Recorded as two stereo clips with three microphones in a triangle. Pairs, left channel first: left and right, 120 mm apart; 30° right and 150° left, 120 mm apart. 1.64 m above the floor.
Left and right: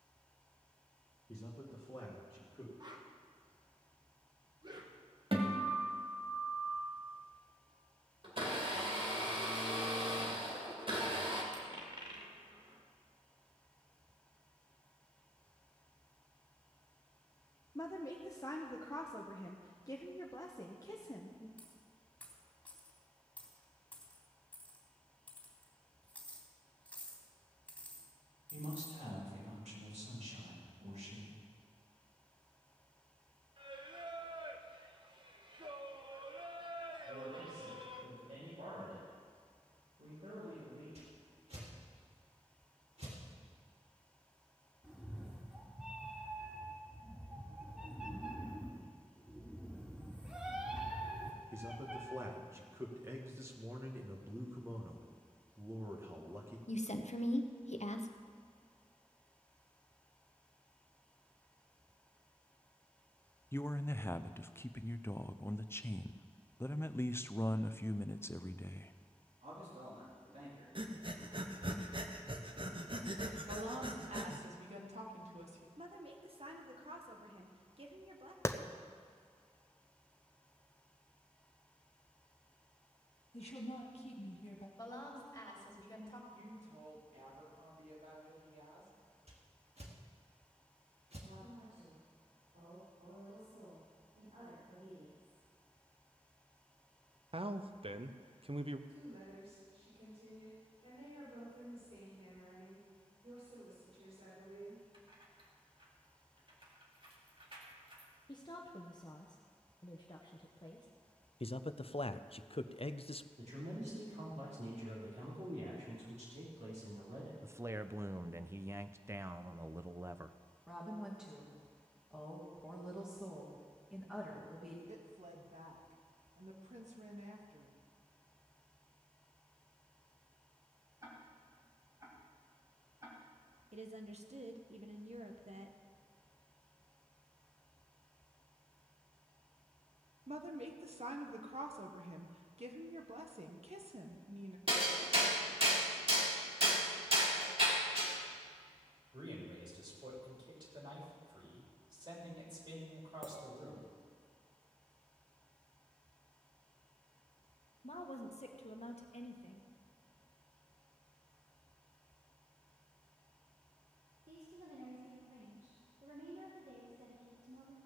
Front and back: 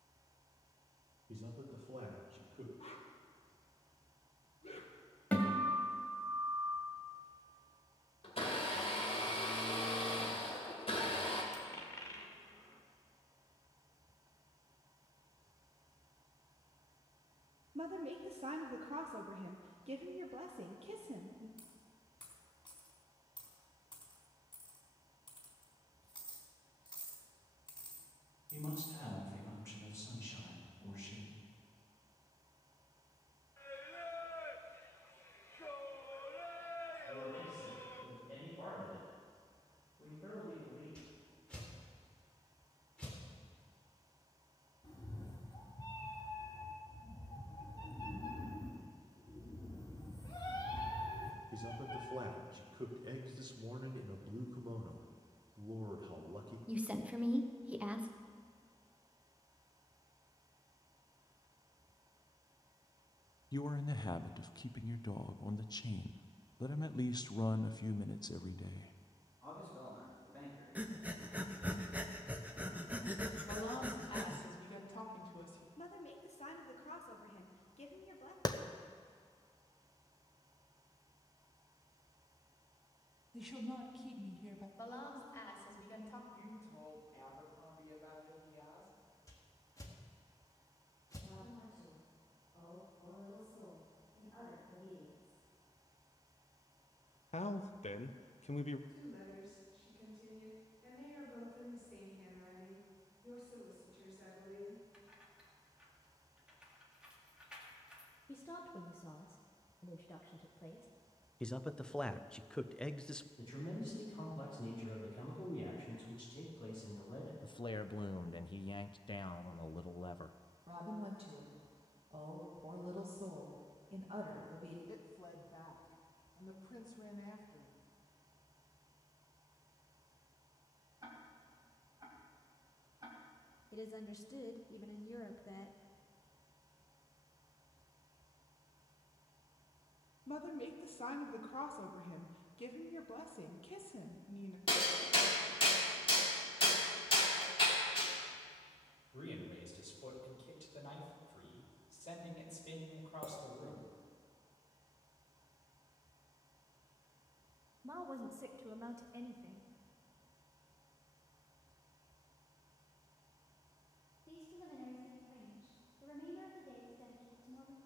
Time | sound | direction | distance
1.3 | a man speaking | 155° left | 1.7 m
2.8 | a whoosh | 40° right | 1.1 m
5.3 | a guitar | 105° right | 2.5 m
8.2 | a blender | 55° right | 2.5 m
11.5 | a dropped coin | 80° right | 1.6 m
17.8 | a woman speaking | 145° left | 0.9 m
21.6 | a dropped coin | 15° left | 3.5 m
28.5 | a man speaking | 95° right | 6 m
33.6 | singing | 90° right | 0.9 m
37.0 | a man speaking | 95° right | 6 m
41.0 | a whoosh | 110° right | 3.5 m
44.8 | a cat meowing | 10° right | 1.5 m
51.5 | a man speaking | 155° right | 1.6 m
56.7 | a woman speaking | 70° left | 0.9 m
63.5 | a man speaking | 20° left | 0.6 m
69.4 | a man speaking | 105° right | 3.5 m
70.8 | breathing | 135° right | 0.9 m
73.5 | a woman speaking | 70° right | 2 m
75.8 | a woman speaking | 50° right | 1.6 m
78.5 | a clap | 20° left | 0.7 m
83.3 | a woman speaking | 60° left | 1.9 m
84.8 | a woman speaking | 25° left | 3 m
86.3 | a woman speaking | 95° right | 4 m
89.3 | a whoosh | 90° right | 1.6 m
91.2 | a woman speaking | 90° right | 6 m
97.3 | a man speaking | 50° right | 0.7 m
98.9 | a woman speaking | 110° right | 5.5 m
104.9 | keys jangling | 130° right | 2.0 m
108.3 | a woman speaking | 40° left | 1.0 m
111.4 | a man speaking | 50° left | 0.5 m
113.4 | a man speaking | 75° right | 3.5 m
117.4 | a man speaking | 35° right | 0.5 m
120.7 | a woman speaking | 175° right | 2 m
124.9 | a woman speaking | 85° right | 1.9 m
131.0 | ticking | 150° right | 3 m
133.7 | a woman speaking | 90° right | 1.0 m
140.3 | a woman speaking | 65° right | 1.1 m
144.7 | hammering | 65° right | 2 m
149.1 | a man speaking | 40° right | 4 m
153.2 | a clink | 5° right | 1.6 m
157.8 | a woman speaking | 90° left | 1.2 m
164.3 | a woman speaking | 95° right | 1.8 m